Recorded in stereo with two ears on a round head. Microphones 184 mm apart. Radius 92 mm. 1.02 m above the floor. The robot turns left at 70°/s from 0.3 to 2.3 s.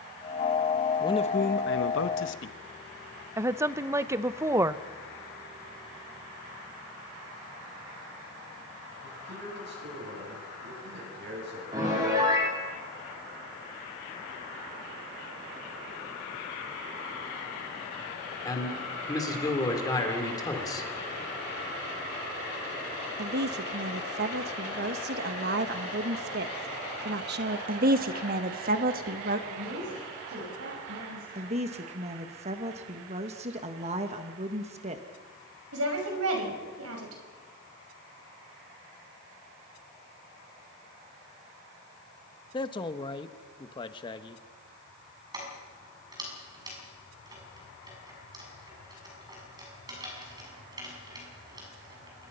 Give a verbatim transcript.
one of whom I am about to speak. I've had something like it before. And Missus Gilroy's diary tell us. At least he commanded several to be roasted alive on wooden spits. Cannot show it. At least he commanded several to be roasted. At least he commanded several to be roasted alive on wooden spits. Is everything ready? He added. That's all right, replied Shaggy.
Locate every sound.
1.0 s a man speaking: 160° left, 1.1 m; by 2.6 s 70° left, 1.1 m
3.4 s a woman speaking: 15° right (ahead or behind), 0.6 m
9.0 s a man speaking: 60° right (ahead or behind), 8 m
11.7 s a piano: 20° right (ahead or behind), 8 m
18.4 s a man speaking: 20° left (ahead or behind), 3.5 m
23.2 s a woman speaking: 50° right (ahead or behind), 1.1 m
27.7 s a woman speaking: 45° right (ahead or behind), 1.3 m
29.5 s a woman speaking: 70° right (ahead or behind), 7.5 m
31.4 s a woman speaking: 35° right (ahead or behind), 1.3 m
35.7 s a woman speaking: 75° right (ahead or behind), 5.5 m
42.5 s a man speaking: 25° left (ahead or behind), 1.1 m
45.3 s keys jangling: 20° right (ahead or behind), 6.5 m